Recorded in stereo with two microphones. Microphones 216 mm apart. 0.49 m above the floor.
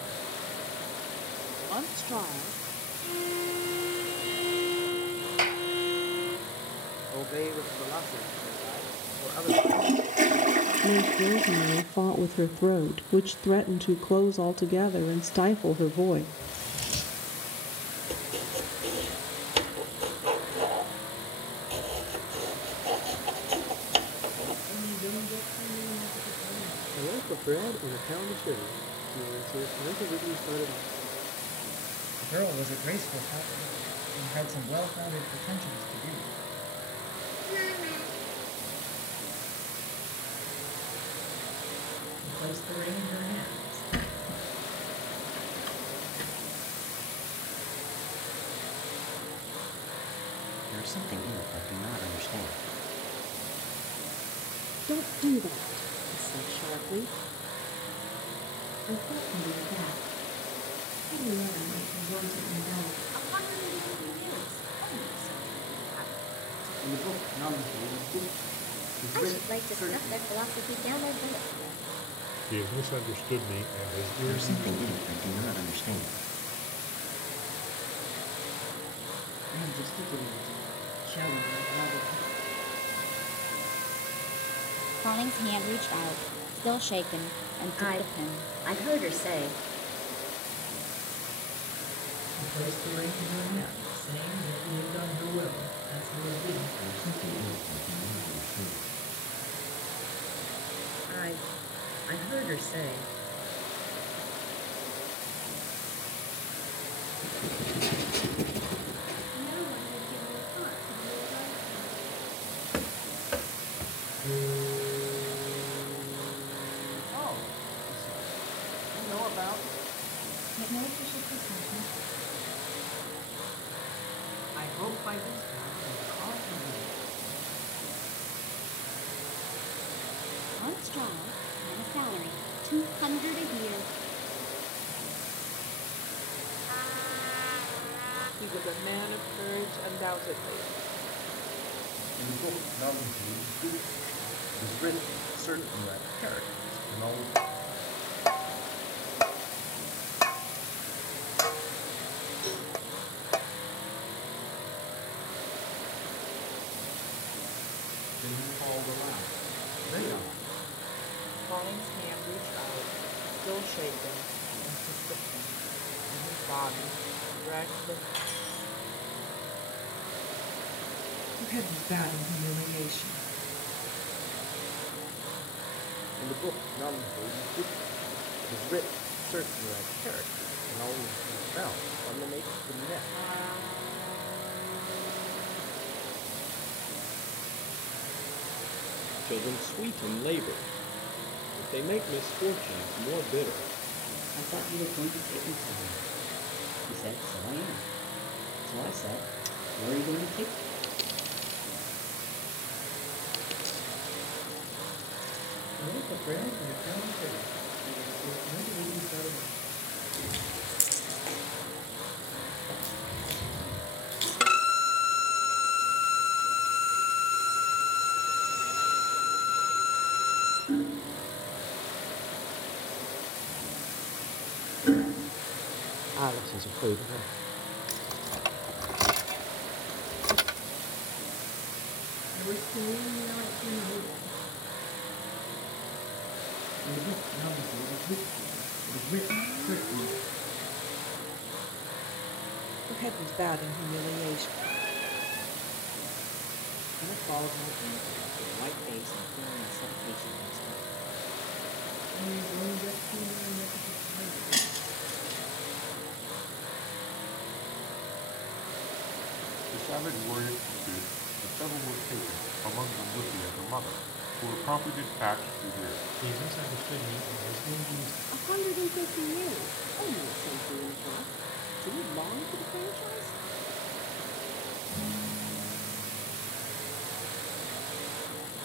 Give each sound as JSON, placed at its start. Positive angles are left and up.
{"t": 1.6, "sound": "a woman speaking", "side_deg": -30, "distance_m": 1.0}
{"t": 3.0, "sound": "a violin", "side_deg": 30, "distance_m": 1.1}
{"t": 5.4, "sound": "a gunshot", "side_deg": -40, "distance_m": 1.9}
{"t": 7.1, "sound": "a man speaking", "side_deg": 10, "distance_m": 1.1}
{"t": 9.5, "sound": "a toilet flushing", "side_deg": -35, "distance_m": 0.6}
{"t": 10.8, "sound": "a woman speaking", "side_deg": 30, "distance_m": 0.8}
{"t": 16.4, "sound": "scissors", "side_deg": -25, "distance_m": 7.5}
{"t": 18.1, "sound": "chopping", "side_deg": -30, "distance_m": 1.4}
{"t": 24.6, "sound": "a woman speaking", "side_deg": 65, "distance_m": 8.5}
{"t": 27.0, "sound": "a man speaking", "side_deg": -25, "distance_m": 0.8}
{"t": 32.2, "sound": "a man speaking", "side_deg": -50, "distance_m": 2.5}
{"t": 37.5, "sound": "a child speaking", "side_deg": 45, "distance_m": 1.4}
{"t": 42.2, "sound": "a man speaking", "side_deg": -25, "distance_m": 5.5}
{"t": 43.9, "sound": "a sliding door", "side_deg": 80, "distance_m": 2.0}
{"t": 50.7, "sound": "a man speaking", "side_deg": 0, "distance_m": 3.0}
{"t": 54.9, "sound": "a woman speaking", "side_deg": -25, "distance_m": 0.8}
{"t": 58.9, "sound": "a woman speaking", "side_deg": 20, "distance_m": 9.5}
{"t": 63.1, "sound": "a woman speaking", "side_deg": 70, "distance_m": 3.0}
{"t": 66.8, "sound": "a man speaking", "side_deg": -10, "distance_m": 3.5}
{"t": 69.1, "sound": "a woman speaking", "side_deg": 50, "distance_m": 1.8}
{"t": 72.5, "sound": "a man speaking", "side_deg": 35, "distance_m": 1.5}
{"t": 74.3, "sound": "a man speaking", "side_deg": 65, "distance_m": 3.5}
{"t": 79.5, "sound": "a man speaking", "side_deg": 35, "distance_m": 7.0}
{"t": 81.2, "sound": "a trumpet", "side_deg": 55, "distance_m": 4.5}
{"t": 85.0, "sound": "a woman speaking", "side_deg": 30, "distance_m": 0.7}
{"t": 87.8, "sound": "a woman speaking", "side_deg": -5, "distance_m": 2.5}
{"t": 92.4, "sound": "a man speaking", "side_deg": -25, "distance_m": 6.0}
{"t": 96.8, "sound": "a man speaking", "side_deg": 55, "distance_m": 3.5}
{"t": 101.1, "sound": "a woman speaking", "side_deg": -45, "distance_m": 2.5}
{"t": 107.2, "sound": "breathing", "side_deg": 50, "distance_m": 5.5}
{"t": 109.3, "sound": "a woman speaking", "side_deg": -40, "distance_m": 5.5}
{"t": 112.7, "sound": "running footsteps", "side_deg": 5, "distance_m": 2.5}
{"t": 114.2, "sound": "a piano", "side_deg": -35, "distance_m": 5.5}
{"t": 117.1, "sound": "a man speaking", "side_deg": -20, "distance_m": 3.0}
{"t": 120.6, "sound": "a woman speaking", "side_deg": 35, "distance_m": 4.5}
{"t": 124.5, "sound": "a man speaking", "side_deg": -10, "distance_m": 4.5}
{"t": 130.6, "sound": "a woman speaking", "side_deg": -35, "distance_m": 1.4}
{"t": 136.7, "sound": "a trumpet", "side_deg": 75, "distance_m": 1.0}
{"t": 138.4, "sound": "a woman speaking", "side_deg": 20, "distance_m": 1.4}
{"t": 142.2, "sound": "a man speaking", "side_deg": 60, "distance_m": 2.5}
{"t": 147.3, "sound": "tapping", "side_deg": 15, "distance_m": 0.8}
{"t": 152.4, "sound": "a cowbell", "side_deg": 10, "distance_m": 8.5}
{"t": 158.2, "sound": "a man speaking", "side_deg": 70, "distance_m": 3.5}
{"t": 161.5, "sound": "a woman speaking", "side_deg": 10, "distance_m": 1.7}
{"t": 168.1, "sound": "cutlery clinking", "side_deg": -30, "distance_m": 9.5}
{"t": 171.4, "sound": "a woman speaking", "side_deg": 45, "distance_m": 4.5}
{"t": 176.2, "sound": "a man speaking", "side_deg": 10, "distance_m": 1.0}
{"t": 183.1, "sound": "a trumpet", "side_deg": -20, "distance_m": 9.0}
{"t": 189.2, "sound": "a man speaking", "side_deg": 35, "distance_m": 1.0}
{"t": 194.3, "sound": "a man speaking", "side_deg": 5, "distance_m": 10.0}
{"t": 199.4, "sound": "cutlery clinking", "side_deg": 35, "distance_m": 2.0}
{"t": 200.8, "sound": "a dropped coin", "side_deg": -30, "distance_m": 1.6}
{"t": 205.8, "sound": "a man speaking", "side_deg": 5, "distance_m": 8.0}
{"t": 210.1, "sound": "crushing", "side_deg": -25, "distance_m": 10.0}
{"t": 214.4, "sound": "a violin", "side_deg": 0, "distance_m": 1.4}
{"t": 220.7, "sound": "hammering", "side_deg": 15, "distance_m": 2.5}
{"t": 226.2, "sound": "a woman speaking", "side_deg": -25, "distance_m": 0.7}
{"t": 227.9, "sound": "keys jangling", "side_deg": -20, "distance_m": 0.9}
{"t": 232.3, "sound": "a woman speaking", "side_deg": 65, "distance_m": 8.0}
{"t": 236.8, "sound": "a man speaking", "side_deg": 60, "distance_m": 4.0}
{"t": 239.3, "sound": "a bell", "side_deg": -50, "distance_m": 3.0}
{"t": 242.9, "sound": "a woman speaking", "side_deg": -25, "distance_m": 0.8}
{"t": 244.6, "sound": "singing", "side_deg": -30, "distance_m": 5.5}
{"t": 247.0, "sound": "a man speaking", "side_deg": 30, "distance_m": 1.1}
{"t": 252.1, "sound": "a woman speaking", "side_deg": 50, "distance_m": 8.0}
{"t": 254.5, "sound": "breaking glass", "side_deg": 80, "distance_m": 3.5}
{"t": 259.7, "sound": "a man speaking", "side_deg": -5, "distance_m": 3.5}
{"t": 266.2, "sound": "a man speaking", "side_deg": -20, "distance_m": 3.5}
{"t": 268.3, "sound": "a woman speaking", "side_deg": 30, "distance_m": 1.0}
{"t": 274.9, "sound": "a guitar", "side_deg": 25, "distance_m": 5.5}